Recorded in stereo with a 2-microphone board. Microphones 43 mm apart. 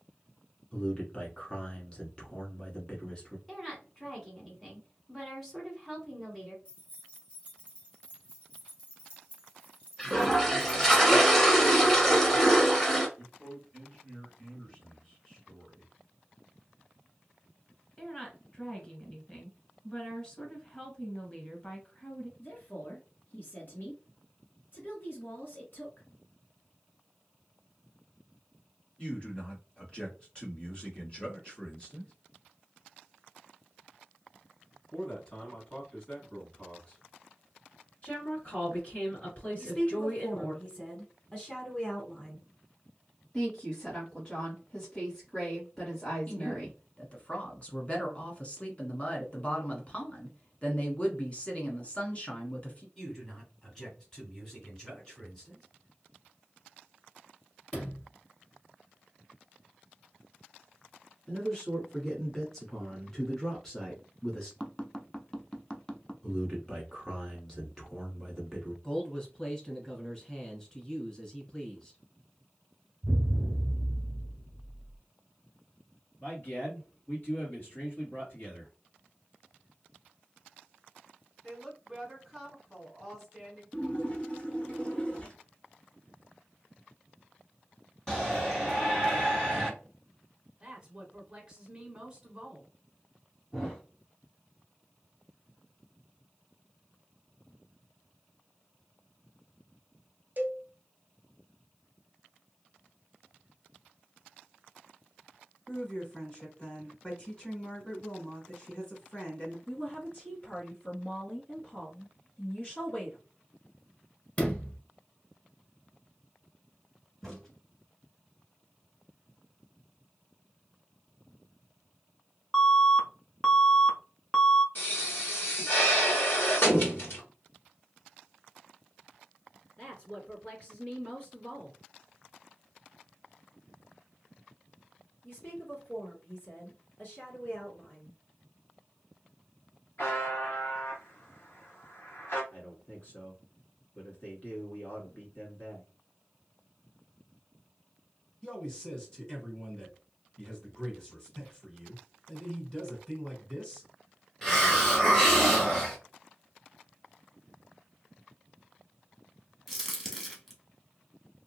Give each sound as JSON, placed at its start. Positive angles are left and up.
{"t": 0.7, "sound": "a man speaking", "side_deg": 25, "distance_m": 1.3}
{"t": 3.5, "sound": "a woman speaking", "side_deg": 10, "distance_m": 1.6}
{"t": 6.7, "sound": "keys jangling", "side_deg": 30, "distance_m": 1.6}
{"t": 10.0, "sound": "a toilet flushing", "side_deg": 10, "distance_m": 0.9}
{"t": 13.2, "sound": "a man speaking", "side_deg": 30, "distance_m": 1.9}
{"t": 18.0, "sound": "a woman speaking", "side_deg": 25, "distance_m": 1.4}
{"t": 22.4, "sound": "a woman speaking", "side_deg": 55, "distance_m": 2.0}
{"t": 29.0, "sound": "a man speaking", "side_deg": 25, "distance_m": 1.7}
{"t": 34.9, "sound": "a man speaking", "side_deg": 20, "distance_m": 1.7}
{"t": 38.0, "sound": "a woman speaking", "side_deg": 35, "distance_m": 2.0}
{"t": 39.6, "sound": "a woman speaking", "side_deg": 30, "distance_m": 1.2}
{"t": 43.3, "sound": "a woman speaking", "side_deg": 20, "distance_m": 1.8}
{"t": 46.3, "sound": "a woman speaking", "side_deg": 30, "distance_m": 1.1}
{"t": 53.0, "sound": "a man speaking", "side_deg": 15, "distance_m": 2.5}
{"t": 57.7, "sound": "a sliding door", "side_deg": 30, "distance_m": 1.8}
{"t": 61.3, "sound": "a man speaking", "side_deg": 15, "distance_m": 1.2}
{"t": 64.6, "sound": "tapping", "side_deg": 20, "distance_m": 0.5}
{"t": 66.2, "sound": "a man speaking", "side_deg": 15, "distance_m": 1.2}
{"t": 68.8, "sound": "a man speaking", "side_deg": 20, "distance_m": 1.4}
{"t": 73.0, "sound": "an explosion", "side_deg": -50, "distance_m": 0.8}
{"t": 76.2, "sound": "a man speaking", "side_deg": 50, "distance_m": 2.5}
{"t": 81.4, "sound": "a woman speaking", "side_deg": 5, "distance_m": 1.4}
{"t": 83.7, "sound": "a splash", "side_deg": 30, "distance_m": 0.8}
{"t": 88.1, "sound": "a shout", "side_deg": 15, "distance_m": 1.5}
{"t": 90.6, "sound": "a woman speaking", "side_deg": -15, "distance_m": 1.3}
{"t": 93.5, "sound": "a thud", "side_deg": 15, "distance_m": 1.8}
{"t": 100.4, "sound": "a cowbell", "side_deg": -40, "distance_m": 0.8}
{"t": 105.7, "sound": "a woman speaking", "side_deg": 25, "distance_m": 1.5}
{"t": 109.7, "sound": "a woman speaking", "side_deg": 40, "distance_m": 1.8}
{"t": 114.4, "sound": "a sliding door", "side_deg": 25, "distance_m": 1.2}
{"t": 117.2, "sound": "a crack", "side_deg": 10, "distance_m": 1.8}
{"t": 122.5, "sound": "an alarm", "side_deg": 20, "distance_m": 0.9}
{"t": 124.8, "sound": "a pop", "side_deg": 50, "distance_m": 2.0}
{"t": 129.8, "sound": "a woman speaking", "side_deg": 35, "distance_m": 2.0}
{"t": 135.2, "sound": "a woman speaking", "side_deg": 45, "distance_m": 2.5}
{"t": 140.0, "sound": "a buzzer", "side_deg": 60, "distance_m": 1.4}
{"t": 142.5, "sound": "a man speaking", "side_deg": 40, "distance_m": 1.8}
{"t": 148.4, "sound": "a man speaking", "side_deg": 20, "distance_m": 1.5}
{"t": 154.4, "sound": "a hiss", "side_deg": 15, "distance_m": 1.3}
{"t": 159.7, "sound": "a crack", "side_deg": 5, "distance_m": 1.4}